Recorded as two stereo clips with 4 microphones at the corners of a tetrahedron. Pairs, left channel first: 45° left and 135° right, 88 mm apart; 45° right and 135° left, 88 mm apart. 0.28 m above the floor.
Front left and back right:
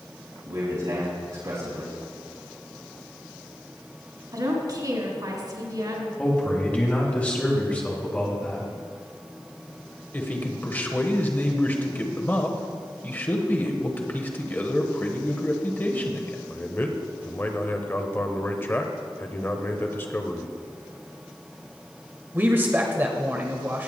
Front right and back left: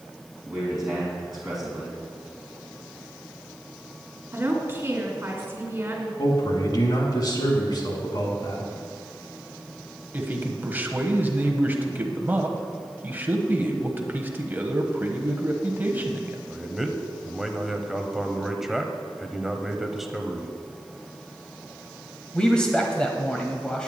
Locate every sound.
0.5 s a man speaking: 140° right, 2.5 m
4.3 s a woman speaking: 170° right, 3 m
6.2 s a man speaking: 25° right, 2.5 m
10.1 s a man speaking: 95° left, 1.2 m
16.5 s a man speaking: 55° left, 0.9 m
22.3 s a man speaking: 110° right, 0.9 m